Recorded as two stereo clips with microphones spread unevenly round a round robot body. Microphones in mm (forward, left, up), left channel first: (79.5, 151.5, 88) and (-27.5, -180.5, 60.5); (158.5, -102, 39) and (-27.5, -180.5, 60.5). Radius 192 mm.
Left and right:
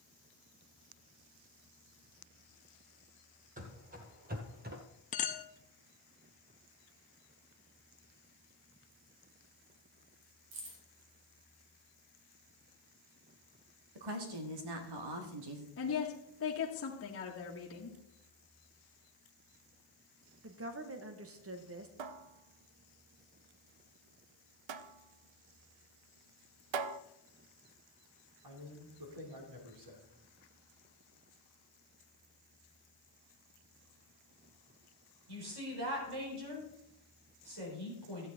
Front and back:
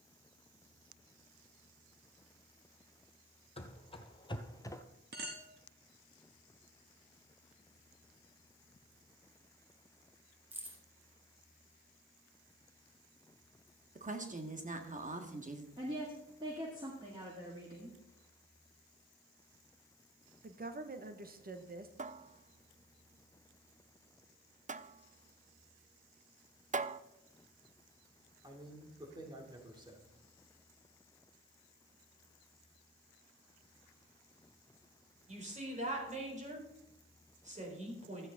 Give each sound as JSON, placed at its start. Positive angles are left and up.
{"t": 3.6, "sound": "running footsteps", "azimuth_deg": -40, "distance_m": 1.8}
{"t": 5.1, "sound": "a clink", "azimuth_deg": 145, "distance_m": 0.7}
{"t": 10.5, "sound": "keys jangling", "azimuth_deg": -75, "distance_m": 3.5}
{"t": 13.9, "sound": "a woman speaking", "azimuth_deg": -105, "distance_m": 1.7}
{"t": 15.8, "sound": "a woman speaking", "azimuth_deg": 125, "distance_m": 1.5}
{"t": 20.4, "sound": "a woman speaking", "azimuth_deg": -130, "distance_m": 1.1}
{"t": 22.0, "sound": "a cupboard door", "azimuth_deg": -100, "distance_m": 0.7}
{"t": 28.4, "sound": "a man speaking", "azimuth_deg": -90, "distance_m": 3.5}
{"t": 35.3, "sound": "a woman speaking", "azimuth_deg": -100, "distance_m": 4.5}